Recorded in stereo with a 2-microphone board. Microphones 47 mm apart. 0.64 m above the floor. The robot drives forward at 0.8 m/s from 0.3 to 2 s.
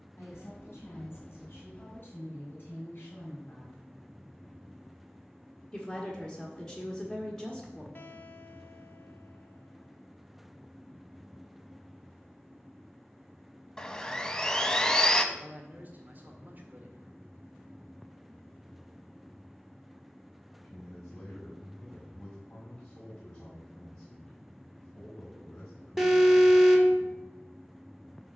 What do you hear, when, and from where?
0.2 s a woman speaking: 65° left (ahead or behind), 4 m; by 3.9 s 50° left (ahead or behind), 5 m
5.7 s a woman speaking: centre (ahead or behind), 1.3 m
8.0 s a guitar: 45° left (ahead or behind), 0.9 m
13.8 s sawing: 15° left (ahead or behind), 0.6 m
15.4 s a man speaking: 40° right (ahead or behind), 1.6 m
20.6 s a man speaking: 20° left (ahead or behind), 4 m
26.0 s an alarm: 5° right (ahead or behind), 1.4 m